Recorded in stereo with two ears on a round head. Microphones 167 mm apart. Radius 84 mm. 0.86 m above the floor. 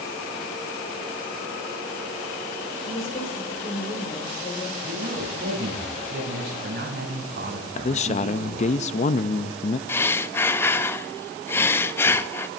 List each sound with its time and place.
2.8 s a woman speaking: 50° left (ahead or behind), 3 m
4.8 s a man speaking: 50° right (ahead or behind), 5 m
7.8 s a man speaking: 35° left (ahead or behind), 0.5 m
9.9 s breathing: 10° left (ahead or behind), 0.6 m